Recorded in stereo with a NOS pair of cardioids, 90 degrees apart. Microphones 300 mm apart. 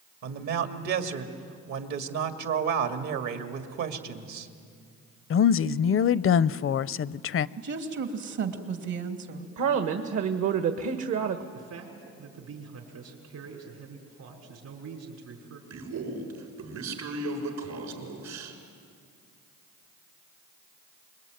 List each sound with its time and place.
0.2 s a man speaking: 70° right, 2.5 m
5.3 s a woman speaking: 45° left, 0.6 m
7.6 s a woman speaking: 65° right, 3 m
9.6 s a woman speaking: 65° right, 1.6 m
11.5 s a man speaking: 70° right, 5.5 m
15.7 s a man speaking: 65° right, 6 m